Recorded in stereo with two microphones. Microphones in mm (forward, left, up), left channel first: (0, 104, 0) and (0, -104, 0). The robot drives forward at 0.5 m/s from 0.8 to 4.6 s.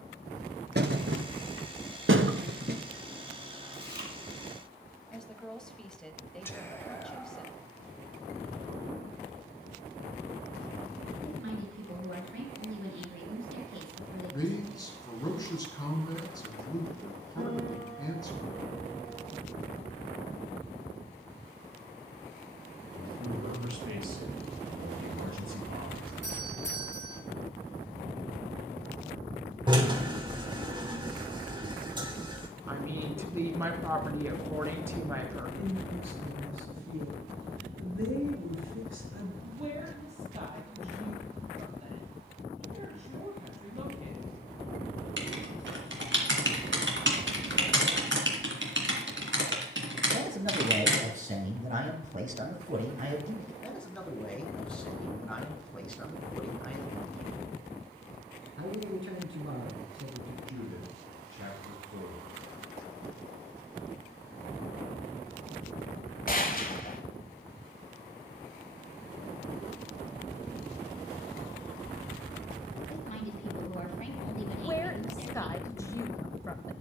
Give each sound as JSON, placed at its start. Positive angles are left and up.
{"t": 0.8, "sound": "a thud", "side_deg": -55, "distance_m": 0.8}
{"t": 3.7, "sound": "chewing", "side_deg": -55, "distance_m": 2.0}
{"t": 5.1, "sound": "a woman speaking", "side_deg": 5, "distance_m": 1.3}
{"t": 6.5, "sound": "whispering", "side_deg": 10, "distance_m": 1.4}
{"t": 11.2, "sound": "a woman speaking", "side_deg": -70, "distance_m": 4.5}
{"t": 14.3, "sound": "a man speaking", "side_deg": 20, "distance_m": 3.5}
{"t": 17.4, "sound": "a piano", "side_deg": -80, "distance_m": 8.0}
{"t": 23.0, "sound": "a man speaking", "side_deg": -75, "distance_m": 5.5}
{"t": 26.2, "sound": "a doorbell", "side_deg": -60, "distance_m": 7.5}
{"t": 29.7, "sound": "a drill", "side_deg": -20, "distance_m": 2.0}
{"t": 32.7, "sound": "a woman speaking", "side_deg": -10, "distance_m": 2.5}
{"t": 35.6, "sound": "a woman speaking", "side_deg": -65, "distance_m": 5.5}
{"t": 39.4, "sound": "a woman speaking", "side_deg": -30, "distance_m": 2.0}
{"t": 45.2, "sound": "writing", "side_deg": -65, "distance_m": 2.5}
{"t": 50.1, "sound": "a man speaking", "side_deg": -40, "distance_m": 1.8}
{"t": 53.6, "sound": "a man speaking", "side_deg": 5, "distance_m": 3.0}
{"t": 58.6, "sound": "a man speaking", "side_deg": -70, "distance_m": 2.5}
{"t": 60.4, "sound": "a man speaking", "side_deg": -75, "distance_m": 6.5}
{"t": 66.3, "sound": "a gunshot", "side_deg": 40, "distance_m": 1.3}
{"t": 72.9, "sound": "a woman speaking", "side_deg": 35, "distance_m": 3.0}
{"t": 74.5, "sound": "a woman speaking", "side_deg": 15, "distance_m": 0.9}